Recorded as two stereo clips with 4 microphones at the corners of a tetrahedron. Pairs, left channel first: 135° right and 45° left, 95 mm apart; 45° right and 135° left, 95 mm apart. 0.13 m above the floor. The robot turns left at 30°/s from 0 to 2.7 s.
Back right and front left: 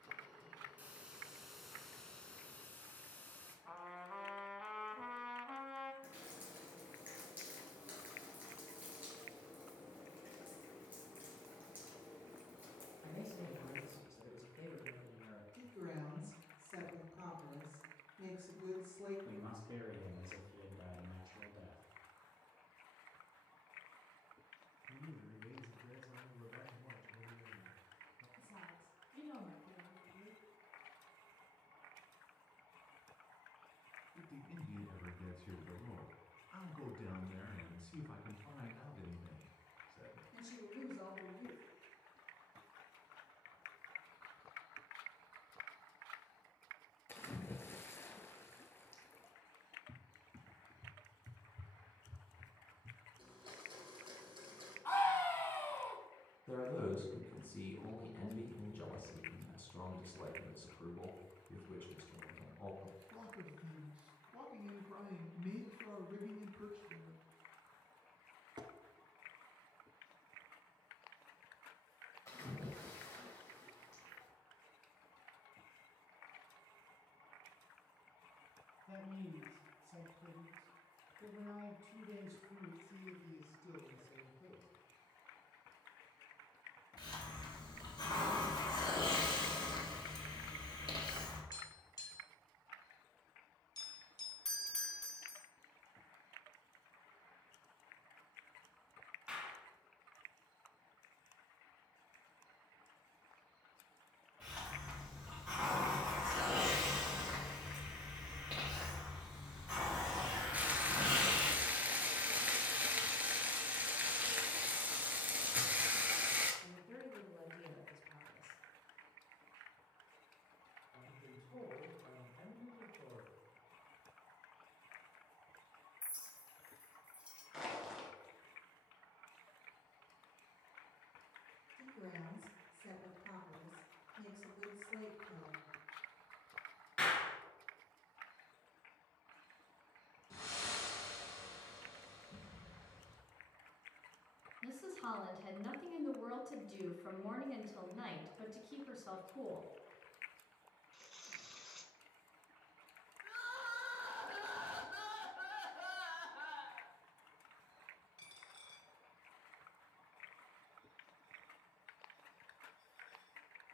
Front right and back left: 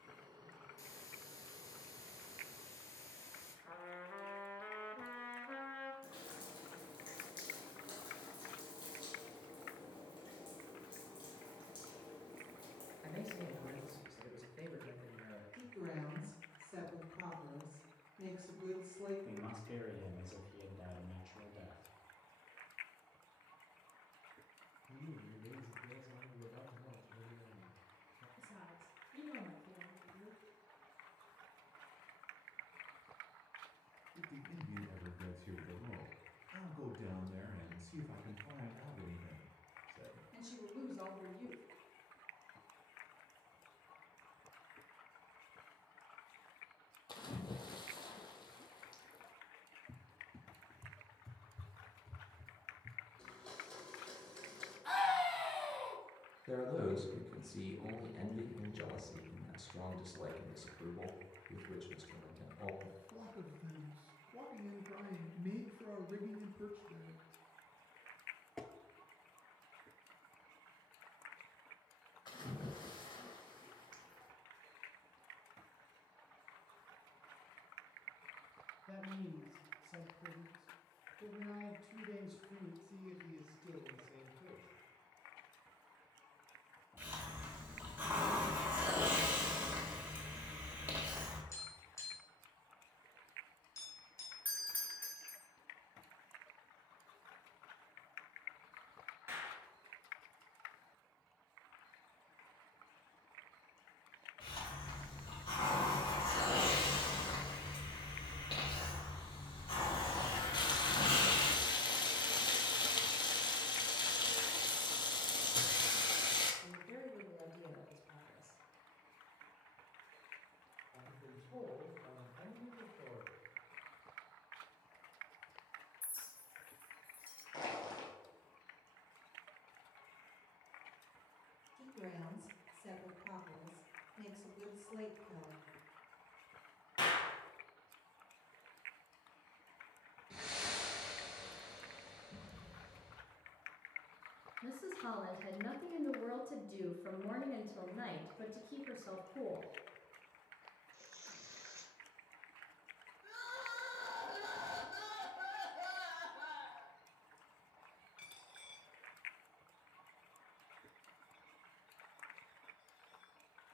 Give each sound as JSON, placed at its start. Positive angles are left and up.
{"t": 0.8, "sound": "a hiss", "azimuth_deg": -20, "distance_m": 0.9}
{"t": 3.6, "sound": "a trumpet", "azimuth_deg": -30, "distance_m": 0.7}
{"t": 6.0, "sound": "dripping", "azimuth_deg": -20, "distance_m": 2.0}
{"t": 13.0, "sound": "a man speaking", "azimuth_deg": -140, "distance_m": 1.9}
{"t": 15.5, "sound": "a woman speaking", "azimuth_deg": 70, "distance_m": 2.0}
{"t": 19.2, "sound": "a man speaking", "azimuth_deg": 55, "distance_m": 1.8}
{"t": 24.9, "sound": "a man speaking", "azimuth_deg": -35, "distance_m": 1.9}
{"t": 28.4, "sound": "a woman speaking", "azimuth_deg": -135, "distance_m": 1.3}
{"t": 34.1, "sound": "a man speaking", "azimuth_deg": 155, "distance_m": 1.3}
{"t": 40.3, "sound": "a woman speaking", "azimuth_deg": -145, "distance_m": 2.0}
{"t": 47.1, "sound": "a splash", "azimuth_deg": -75, "distance_m": 0.6}
{"t": 49.9, "sound": "a cupboard door", "azimuth_deg": 40, "distance_m": 0.5}
{"t": 53.2, "sound": "a blender", "azimuth_deg": 35, "distance_m": 1.7}
{"t": 54.9, "sound": "a scream", "azimuth_deg": -130, "distance_m": 1.3}
{"t": 56.5, "sound": "a man speaking", "azimuth_deg": -125, "distance_m": 1.4}
{"t": 62.8, "sound": "a man speaking", "azimuth_deg": 100, "distance_m": 1.1}
{"t": 68.6, "sound": "tapping", "azimuth_deg": 40, "distance_m": 0.6}
{"t": 72.2, "sound": "a splash", "azimuth_deg": -75, "distance_m": 3.5}
{"t": 78.9, "sound": "a man speaking", "azimuth_deg": 55, "distance_m": 1.1}
{"t": 82.8, "sound": "a man speaking", "azimuth_deg": -155, "distance_m": 1.5}
{"t": 87.0, "sound": "a hiss", "azimuth_deg": -160, "distance_m": 1.7}
{"t": 91.5, "sound": "tapping", "azimuth_deg": -95, "distance_m": 2.5}
{"t": 94.5, "sound": "a doorbell", "azimuth_deg": -65, "distance_m": 1.5}
{"t": 99.3, "sound": "a clap", "azimuth_deg": 115, "distance_m": 1.3}
{"t": 104.4, "sound": "a hiss", "azimuth_deg": -30, "distance_m": 3.5}
{"t": 110.5, "sound": "frying", "azimuth_deg": -25, "distance_m": 0.9}
{"t": 116.6, "sound": "a woman speaking", "azimuth_deg": -30, "distance_m": 1.5}
{"t": 120.9, "sound": "a man speaking", "azimuth_deg": -140, "distance_m": 2.5}
{"t": 126.0, "sound": "a clink", "azimuth_deg": 105, "distance_m": 1.1}
{"t": 127.5, "sound": "crushing", "azimuth_deg": -35, "distance_m": 1.7}
{"t": 131.8, "sound": "a woman speaking", "azimuth_deg": -135, "distance_m": 2.5}
{"t": 137.0, "sound": "a clap", "azimuth_deg": -60, "distance_m": 1.8}
{"t": 140.3, "sound": "breathing", "azimuth_deg": -150, "distance_m": 1.4}
{"t": 144.6, "sound": "a woman speaking", "azimuth_deg": -35, "distance_m": 1.1}
{"t": 150.9, "sound": "tearing paper", "azimuth_deg": 135, "distance_m": 0.8}
{"t": 153.2, "sound": "crying", "azimuth_deg": 110, "distance_m": 1.1}
{"t": 158.2, "sound": "a dropped coin", "azimuth_deg": -150, "distance_m": 1.1}